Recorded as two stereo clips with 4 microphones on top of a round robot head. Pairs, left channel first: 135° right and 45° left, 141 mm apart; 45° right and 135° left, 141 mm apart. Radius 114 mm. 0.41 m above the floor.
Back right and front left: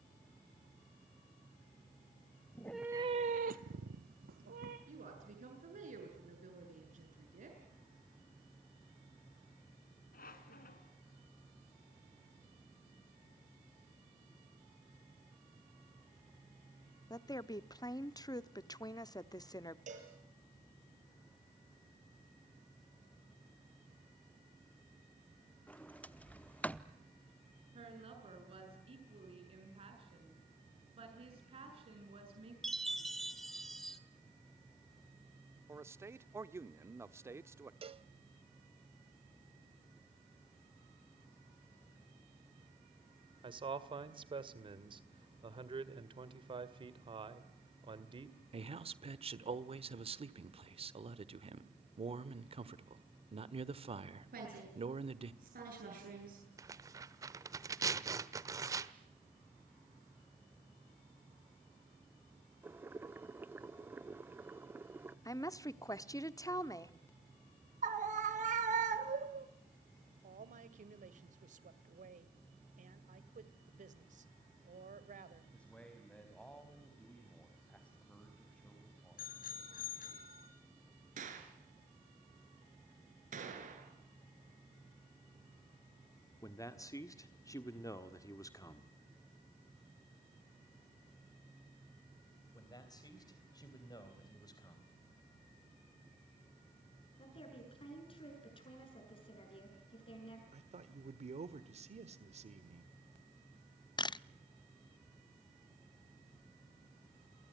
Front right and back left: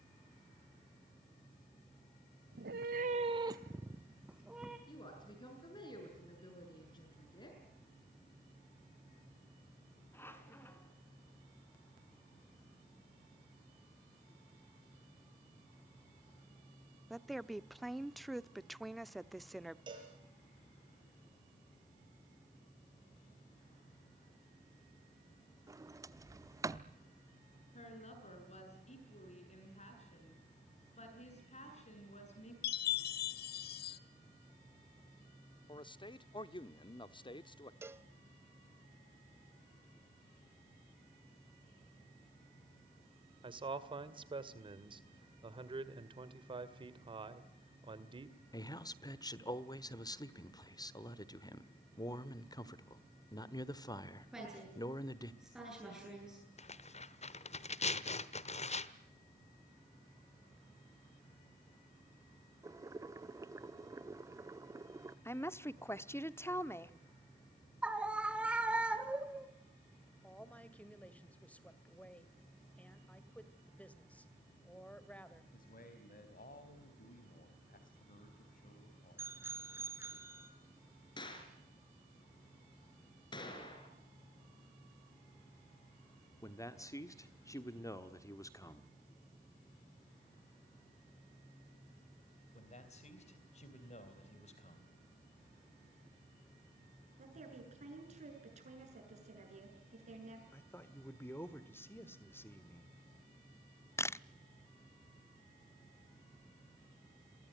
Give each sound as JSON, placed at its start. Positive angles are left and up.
{"t": 2.5, "sound": "a cat meowing", "azimuth_deg": 155, "distance_m": 0.9}
{"t": 4.9, "sound": "a woman speaking", "azimuth_deg": 15, "distance_m": 7.0}
{"t": 10.1, "sound": "a squeak", "azimuth_deg": -120, "distance_m": 2.0}
{"t": 17.1, "sound": "a woman speaking", "azimuth_deg": -135, "distance_m": 0.8}
{"t": 19.9, "sound": "a cowbell", "azimuth_deg": 75, "distance_m": 6.0}
{"t": 25.7, "sound": "a sliding door", "azimuth_deg": 160, "distance_m": 1.1}
{"t": 27.7, "sound": "a woman speaking", "azimuth_deg": -5, "distance_m": 7.0}
{"t": 32.6, "sound": "a chime", "azimuth_deg": -50, "distance_m": 0.5}
{"t": 35.7, "sound": "a man speaking", "azimuth_deg": -15, "distance_m": 1.0}
{"t": 37.8, "sound": "a cowbell", "azimuth_deg": 65, "distance_m": 0.9}
{"t": 43.4, "sound": "a man speaking", "azimuth_deg": 90, "distance_m": 2.0}
{"t": 48.5, "sound": "a man speaking", "azimuth_deg": 10, "distance_m": 1.4}
{"t": 54.3, "sound": "a woman speaking", "azimuth_deg": 50, "distance_m": 9.5}
{"t": 56.6, "sound": "tearing paper", "azimuth_deg": -20, "distance_m": 1.2}
{"t": 62.6, "sound": "boiling", "azimuth_deg": 100, "distance_m": 1.0}
{"t": 65.2, "sound": "a woman speaking", "azimuth_deg": -100, "distance_m": 1.1}
{"t": 67.8, "sound": "a scream", "azimuth_deg": 55, "distance_m": 2.0}
{"t": 70.2, "sound": "a woman speaking", "azimuth_deg": 35, "distance_m": 2.5}
{"t": 75.5, "sound": "a man speaking", "azimuth_deg": -55, "distance_m": 2.5}
{"t": 79.2, "sound": "a bicycle bell", "azimuth_deg": -150, "distance_m": 4.5}
{"t": 81.2, "sound": "a gunshot", "azimuth_deg": 15, "distance_m": 3.5}
{"t": 86.4, "sound": "a man speaking", "azimuth_deg": -90, "distance_m": 1.6}
{"t": 92.5, "sound": "a man speaking", "azimuth_deg": -75, "distance_m": 3.0}
{"t": 97.2, "sound": "a woman speaking", "azimuth_deg": 170, "distance_m": 7.5}
{"t": 100.5, "sound": "a man speaking", "azimuth_deg": 25, "distance_m": 1.5}
{"t": 104.0, "sound": "a camera shutter", "azimuth_deg": -105, "distance_m": 0.6}